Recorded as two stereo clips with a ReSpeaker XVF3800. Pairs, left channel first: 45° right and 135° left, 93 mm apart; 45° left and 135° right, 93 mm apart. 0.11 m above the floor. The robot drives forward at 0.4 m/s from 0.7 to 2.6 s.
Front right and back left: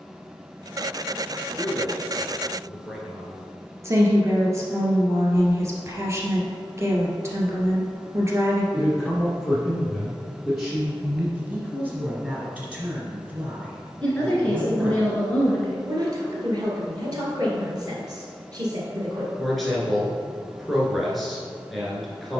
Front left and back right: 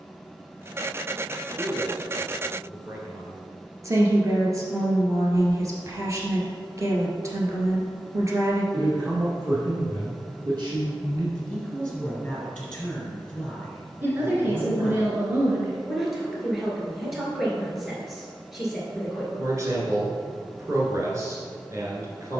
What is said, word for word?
Sankey Barrett's monologuing, his passionate Gaelic temperament were driving. It had come up for him then that she needed equals were about to turn and fly. In other cases, the male alone could. When I talk of you helping me, I talk great nonsense, she said with a quick. For example, progress and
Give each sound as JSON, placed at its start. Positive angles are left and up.
{"t": 1.6, "sound": "a man speaking", "azimuth_deg": -120, "distance_m": 1.5}
{"t": 3.8, "sound": "a woman speaking", "azimuth_deg": 180, "distance_m": 1.6}
{"t": 8.7, "sound": "a man speaking", "azimuth_deg": -135, "distance_m": 1.8}
{"t": 11.3, "sound": "a woman speaking", "azimuth_deg": 100, "distance_m": 1.7}
{"t": 14.0, "sound": "a woman speaking", "azimuth_deg": -105, "distance_m": 1.2}
{"t": 15.8, "sound": "a woman speaking", "azimuth_deg": 135, "distance_m": 1.9}
{"t": 19.4, "sound": "a man speaking", "azimuth_deg": -135, "distance_m": 1.3}